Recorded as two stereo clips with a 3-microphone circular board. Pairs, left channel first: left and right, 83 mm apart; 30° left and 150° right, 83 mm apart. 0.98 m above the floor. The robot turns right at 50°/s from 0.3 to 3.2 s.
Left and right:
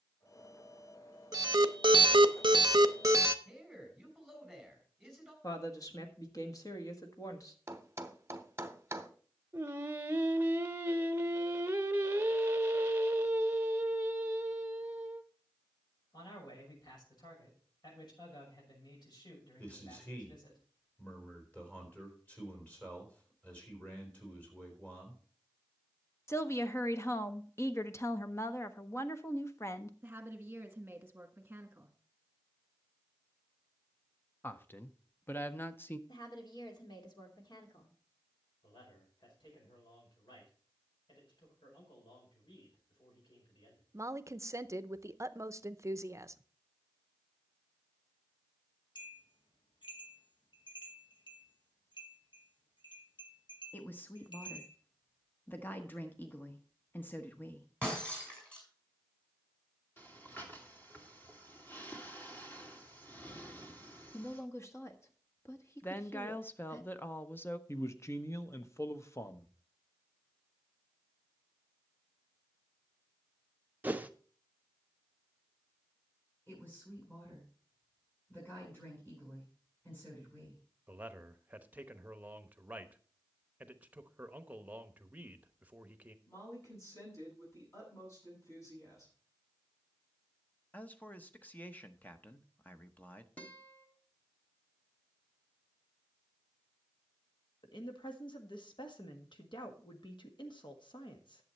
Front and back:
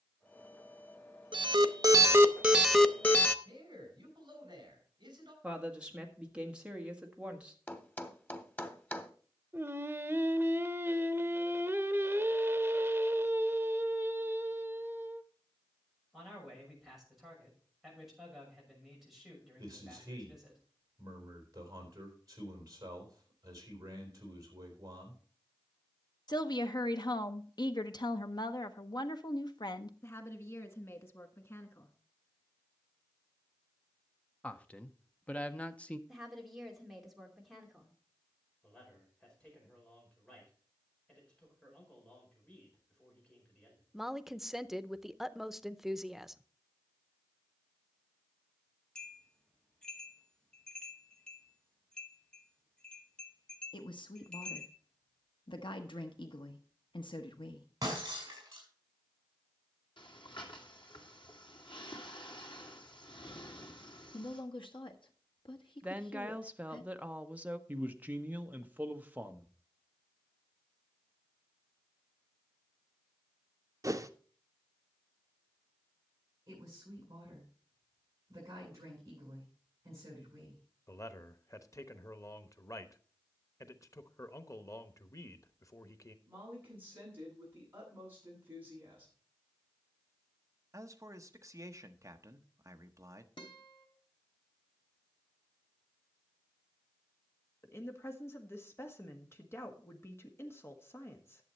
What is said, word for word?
Father De Smet became serious at once. "This is he," murmured the hunter to himself as he ran to his wigwam. Sylvia hurried home, eager to tell her mother of her wonderful new friend. The habit of years had made his work mechanical. Often, but I have not seen. The habit of years had made his work mechanical. The letter had taken her long to write, and it took her uncle long to read before he came to the end. Molly consented with the utmost enthusiasm. It was sweet water. The guide drank eagerly, and so did we. He no longer saw it, but he Then could hear Giles it. felt that all was over. He was genial and full of fun. It was sweet water. The guide drank eagerly, and so did we. The letter had taken her long to write, and it took her uncle long to read before he came. Molly consented with the utmost enthusiasm. As for asphyxiation, Captain, I replied. But in the presence of this specimen, to doubt would be to insult science.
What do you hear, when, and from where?
1.3 s an alarm: 130° right, 0.8 m; by 3.4 s 40° right, 0.8 m
3.5 s a man speaking: straight behind, 4.5 m
5.4 s a woman speaking: 130° left, 1.7 m
7.7 s a thud: 35° right, 1.0 m
9.5 s singing: 120° right, 0.7 m
16.1 s a man speaking: 120° left, 6 m
19.6 s a man speaking: 160° left, 4 m
26.3 s a woman speaking: 40° left, 0.8 m
30.0 s a woman speaking: 25° right, 1.5 m
34.4 s a man speaking: 80° left, 0.6 m
36.1 s a woman speaking: 120° left, 2.5 m
38.6 s a man speaking: 105° left, 5 m
43.9 s a woman speaking: 65° right, 0.6 m
49.0 s a bell: 105° left, 1.7 m
53.7 s a woman speaking: 25° left, 1.0 m
57.8 s breaking glass: 165° left, 5.5 m
60.0 s breathing: 25° left, 2.5 m
64.1 s a woman speaking: 35° left, 1.4 m
65.8 s a woman speaking: 140° left, 0.6 m
67.7 s a man speaking: 140° left, 0.9 m
73.8 s a whoosh: 150° right, 0.6 m
76.5 s a woman speaking: 155° left, 8.5 m
80.9 s a man speaking: 20° right, 0.9 m
86.3 s a woman speaking: 145° left, 7.5 m
90.7 s a man speaking: 160° left, 0.8 m
93.4 s a guitar: 20° left, 1.8 m
97.6 s a woman speaking: 85° left, 1.5 m